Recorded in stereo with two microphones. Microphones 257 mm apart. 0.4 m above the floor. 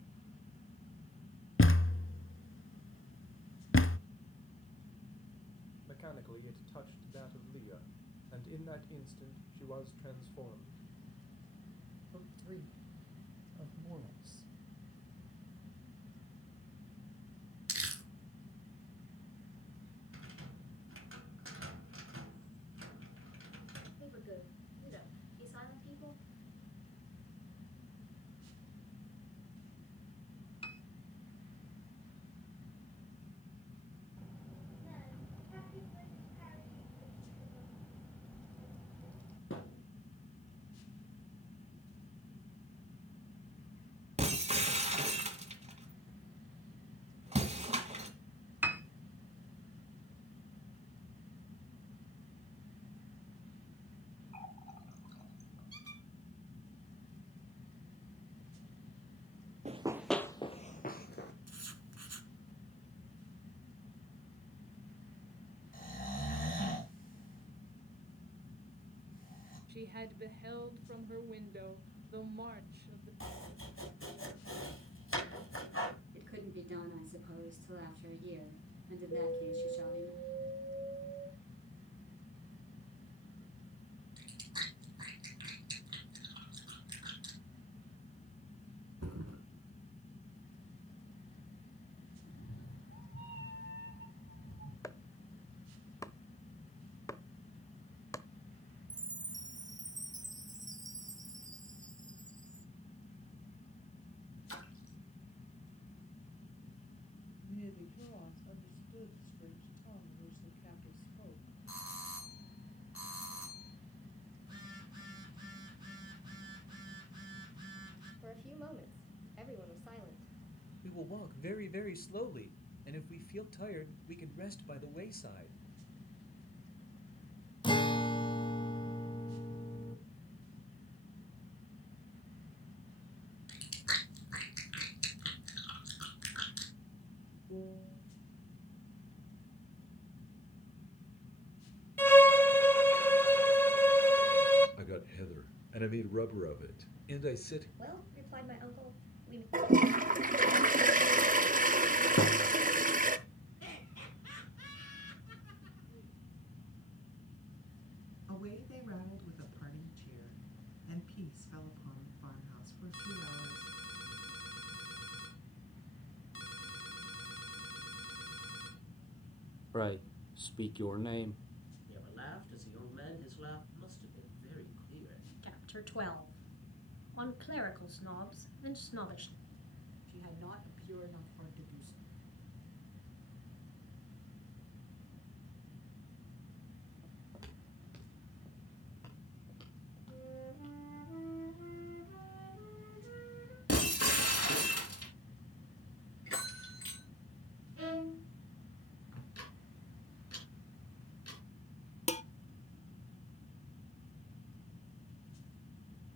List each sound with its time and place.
1.6 s a thud: 55° left (ahead or behind), 0.6 m
5.8 s a man speaking: 15° left (ahead or behind), 2.0 m
12.1 s a man speaking: 15° right (ahead or behind), 1.9 m
17.7 s crumpling: 60° right (ahead or behind), 2.5 m
20.1 s a rattle: 55° right (ahead or behind), 2 m
24.0 s a woman speaking: 55° left (ahead or behind), 7 m
30.6 s a piano: 20° left (ahead or behind), 0.6 m
34.2 s a child speaking: 5° left (ahead or behind), 1.6 m
39.5 s a thud: 50° left (ahead or behind), 3.5 m
44.2 s breaking glass: 25° right (ahead or behind), 2.0 m
48.6 s a piano: 10° right (ahead or behind), 1.4 m
54.3 s a running tap: 25° left (ahead or behind), 3 m
55.7 s a squeak: 70° right (ahead or behind), 2 m
59.6 s running footsteps: 30° right (ahead or behind), 0.8 m; by 61.3 s 40° left (ahead or behind), 1.5 m
61.5 s writing: 75° right (ahead or behind), 1.2 m
65.7 s snoring: 30° left (ahead or behind), 4 m
69.7 s a woman speaking: 40° right (ahead or behind), 1.0 m
73.2 s chopping: 55° left (ahead or behind), 7.5 m
76.1 s a woman speaking: 45° right (ahead or behind), 5 m
79.1 s an alarm: 55° left (ahead or behind), 7 m
84.2 s chewing: 15° right (ahead or behind), 6.5 m
89.0 s a thud: 70° right (ahead or behind), 3 m
92.2 s a cat meowing: 55° left (ahead or behind), 7.5 m
94.8 s chopping: 10° left (ahead or behind), 0.7 m
98.9 s a chime: 30° right (ahead or behind), 0.7 m
104.5 s a splash: 60° left (ahead or behind), 2 m
107.4 s a woman speaking: 30° left (ahead or behind), 1.9 m
111.7 s a doorbell: 55° left (ahead or behind), 4 m
114.4 s a phone buzzing: 15° right (ahead or behind), 6 m
118.2 s a woman speaking: centre (ahead or behind), 1.9 m
120.8 s a man speaking: 35° left (ahead or behind), 1.4 m
127.6 s a guitar: 20° left (ahead or behind), 0.9 m
133.5 s chewing: 60° left (ahead or behind), 2.5 m
137.5 s a piano: 60° left (ahead or behind), 1.8 m
142.0 s a violin: 10° left (ahead or behind), 0.8 m
144.8 s a man speaking: 40° left (ahead or behind), 1.3 m
147.8 s a woman speaking: 35° right (ahead or behind), 3 m
149.5 s a toilet flushing: 30° right (ahead or behind), 0.9 m
152.2 s a thud: 55° left (ahead or behind), 2.5 m
153.6 s laughter: 70° left (ahead or behind), 4.5 m
158.3 s a woman speaking: 65° left (ahead or behind), 4.5 m
162.9 s a ringtone: 55° left (ahead or behind), 1.5 m
169.7 s a man speaking: 20° left (ahead or behind), 0.9 m
171.9 s a man speaking: 55° left (ahead or behind), 5 m
175.4 s a woman speaking: 70° left (ahead or behind), 2 m
180.1 s a man speaking: 70° right (ahead or behind), 3.5 m
187.0 s footsteps: 20° right (ahead or behind), 4 m; by 190.8 s 30° left (ahead or behind), 5 m
190.1 s a flute: 35° left (ahead or behind), 4.5 m
193.7 s breaking glass: 65° left (ahead or behind), 5 m
196.3 s a bell: 55° left (ahead or behind), 7 m
197.8 s a violin: 60° right (ahead or behind), 4 m
199.1 s ticking: 70° left (ahead or behind), 4.5 m
202.1 s dishes clattering: 25° left (ahead or behind), 0.6 m